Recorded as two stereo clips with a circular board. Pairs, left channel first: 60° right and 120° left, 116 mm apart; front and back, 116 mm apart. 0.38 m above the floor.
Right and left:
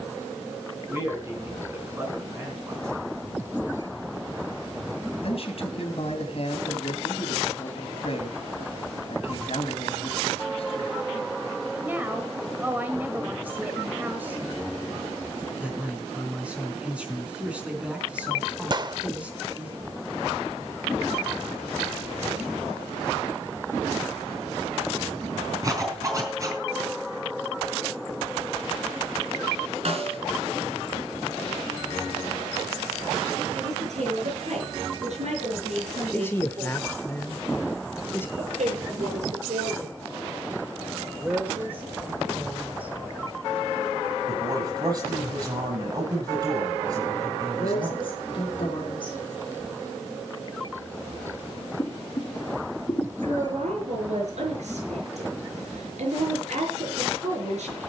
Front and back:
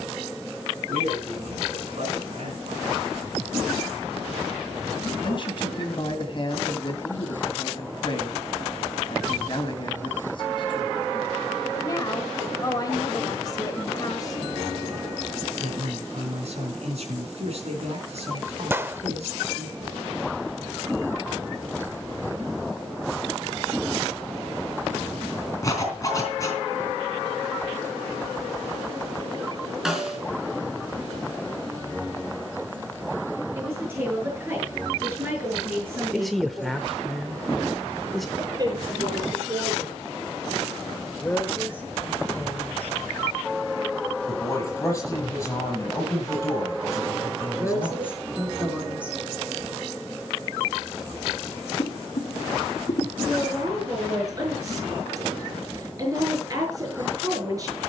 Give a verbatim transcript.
Weird. Then she took him by the hand and went into the temple and prayed. And came down again to his sisters too. Now, oh, I never want to see it in the house. That night came my son answering fiercely back to some place. Is he a fast man? Is he a Roses? The boy thrust in his arm and opened the door as if it had been his mother. Your arrival was unexpected, and I was absent from home when she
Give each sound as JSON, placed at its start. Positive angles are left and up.
{"t": 0.9, "sound": "a man speaking", "azimuth_deg": -175, "distance_m": 4.5}
{"t": 5.2, "sound": "a man speaking", "azimuth_deg": -40, "distance_m": 3.0}
{"t": 11.7, "sound": "a woman speaking", "azimuth_deg": 50, "distance_m": 1.4}
{"t": 15.6, "sound": "a man speaking", "azimuth_deg": -160, "distance_m": 4.5}
{"t": 18.7, "sound": "a gunshot", "azimuth_deg": 125, "distance_m": 0.7}
{"t": 25.6, "sound": "a zipper", "azimuth_deg": 60, "distance_m": 3.5}
{"t": 29.9, "sound": "a snare drum", "azimuth_deg": 95, "distance_m": 4.5}
{"t": 33.5, "sound": "a woman speaking", "azimuth_deg": 110, "distance_m": 7.5}
{"t": 36.1, "sound": "a man speaking", "azimuth_deg": -90, "distance_m": 0.8}
{"t": 38.4, "sound": "a woman speaking", "azimuth_deg": 125, "distance_m": 7.0}
{"t": 41.2, "sound": "a woman speaking", "azimuth_deg": 60, "distance_m": 1.2}
{"t": 44.3, "sound": "a man speaking", "azimuth_deg": 65, "distance_m": 10.0}
{"t": 47.6, "sound": "a woman speaking", "azimuth_deg": -100, "distance_m": 4.0}
{"t": 51.8, "sound": "boiling", "azimuth_deg": -10, "distance_m": 2.5}
{"t": 53.2, "sound": "a woman speaking", "azimuth_deg": 120, "distance_m": 6.5}